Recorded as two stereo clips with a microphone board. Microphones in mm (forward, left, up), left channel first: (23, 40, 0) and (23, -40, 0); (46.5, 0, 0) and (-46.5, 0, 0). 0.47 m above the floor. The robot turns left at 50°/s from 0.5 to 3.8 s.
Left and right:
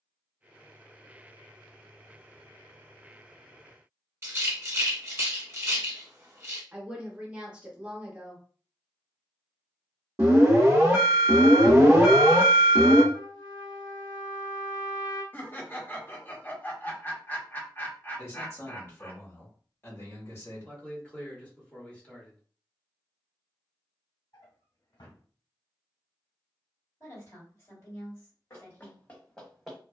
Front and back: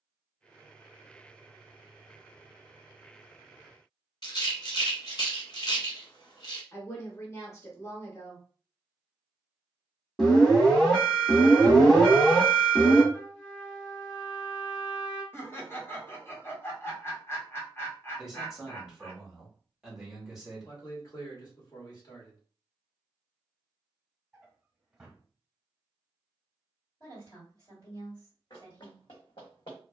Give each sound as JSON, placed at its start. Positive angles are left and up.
{"t": 4.2, "sound": "a rattle", "azimuth_deg": -35, "distance_m": 1.2}
{"t": 6.7, "sound": "a woman speaking", "azimuth_deg": -25, "distance_m": 0.9}
{"t": 10.2, "sound": "an alarm", "azimuth_deg": -75, "distance_m": 1.0}
{"t": 13.1, "sound": "a trumpet", "azimuth_deg": 75, "distance_m": 1.2}
{"t": 15.3, "sound": "laughter", "azimuth_deg": 45, "distance_m": 0.8}
{"t": 18.2, "sound": "a man speaking", "azimuth_deg": 100, "distance_m": 1.3}
{"t": 20.6, "sound": "a man speaking", "azimuth_deg": 25, "distance_m": 1.2}
{"t": 24.3, "sound": "a drawer", "azimuth_deg": 95, "distance_m": 1.3}
{"t": 27.0, "sound": "a woman speaking", "azimuth_deg": 40, "distance_m": 1.9}
{"t": 28.5, "sound": "running footsteps", "azimuth_deg": 35, "distance_m": 1.6}